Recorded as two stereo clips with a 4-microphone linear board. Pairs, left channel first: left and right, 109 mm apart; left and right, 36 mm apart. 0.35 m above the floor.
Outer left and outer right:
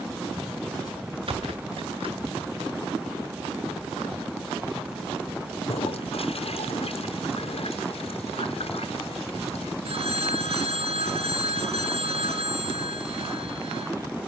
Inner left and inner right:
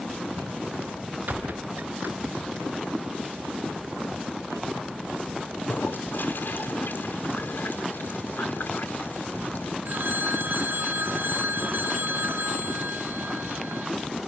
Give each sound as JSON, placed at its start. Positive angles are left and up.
{"t": 1.3, "sound": "a squeak", "side_deg": -55, "distance_m": 1.9}
{"t": 5.6, "sound": "a toilet flushing", "side_deg": 65, "distance_m": 1.2}
{"t": 9.8, "sound": "a phone ringing", "side_deg": -60, "distance_m": 1.3}